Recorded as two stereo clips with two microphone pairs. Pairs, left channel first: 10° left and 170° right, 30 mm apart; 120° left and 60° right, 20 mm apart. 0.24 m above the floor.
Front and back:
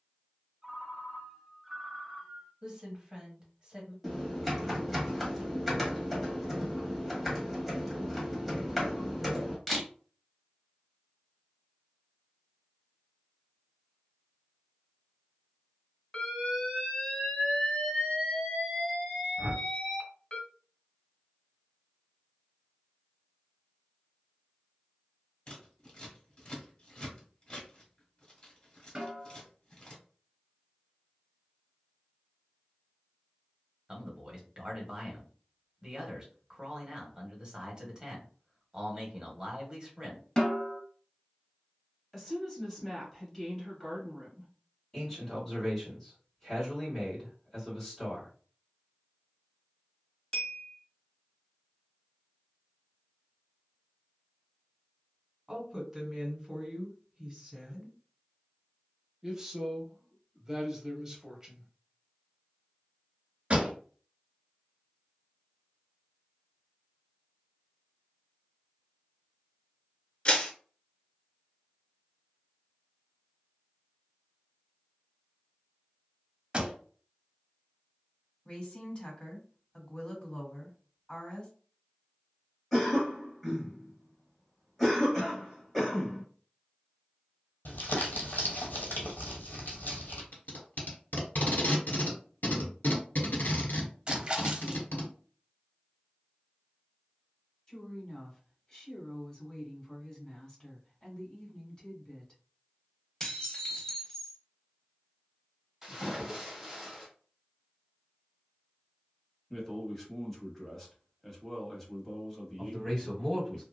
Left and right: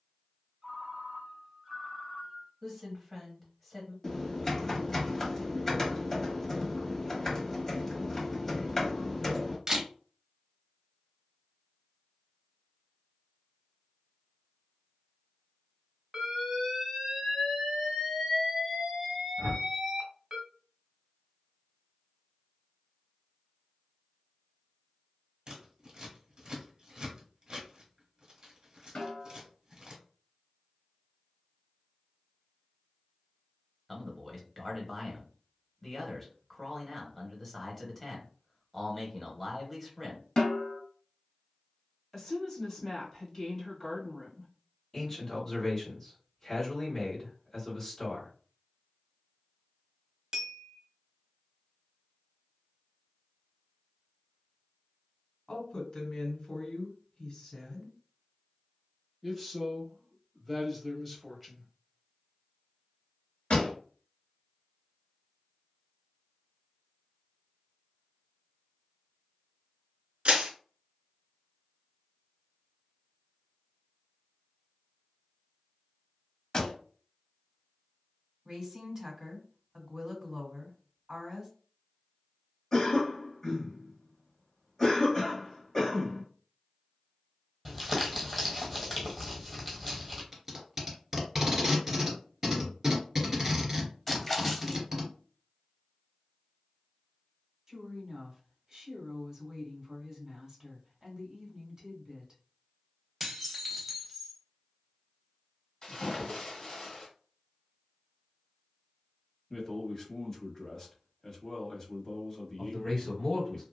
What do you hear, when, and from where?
0.6 s a ringtone: 105° right, 1.1 m
2.6 s a woman speaking: 145° right, 1.0 m
4.0 s typing on a keyboard: 95° left, 1.0 m
9.7 s a camera shutter: 75° right, 1.0 m
16.1 s an alarm: 10° right, 1.6 m
19.4 s a whoosh: 160° right, 0.9 m
25.5 s scissors: 20° right, 1.3 m
28.9 s a snare drum: 120° left, 1.3 m
33.9 s a man speaking: 165° right, 1.0 m
40.4 s a snare drum: 80° left, 0.8 m
42.1 s a woman speaking: 80° left, 1.3 m
44.9 s a man speaking: 80° left, 1.7 m
50.3 s a bell: 25° right, 0.8 m
55.5 s a woman speaking: 125° left, 1.6 m
59.2 s a man speaking: 145° right, 0.9 m
63.5 s a pop: 140° left, 1.0 m
70.2 s crushing: 40° right, 0.8 m
76.5 s a pop: 150° left, 0.6 m
78.5 s a woman speaking: 5° left, 1.7 m
82.7 s a cough: 85° left, 0.9 m
87.7 s crumpling: 30° left, 1.3 m
90.3 s tape being pulled: 20° left, 1.3 m
94.1 s a splash: 165° right, 0.6 m
97.7 s a woman speaking: 20° right, 1.3 m
103.2 s dishes clattering: 25° left, 0.6 m
105.8 s a splash: 120° left, 2.0 m
109.5 s a man speaking: 90° left, 1.1 m
112.6 s a man speaking: 80° left, 1.2 m